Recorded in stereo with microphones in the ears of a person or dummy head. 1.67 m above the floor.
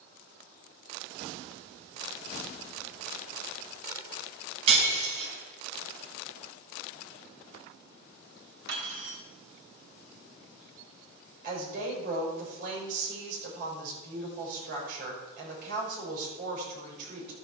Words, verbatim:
As day broke, the flames seized upon this beautiful structure, and the council was forced to retreat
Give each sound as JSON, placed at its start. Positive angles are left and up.
{"t": 4.7, "sound": "breaking glass", "side_deg": -35, "distance_m": 3.5}
{"t": 8.7, "sound": "cutlery clinking", "side_deg": -65, "distance_m": 1.9}
{"t": 11.4, "sound": "a woman speaking", "side_deg": -50, "distance_m": 5.0}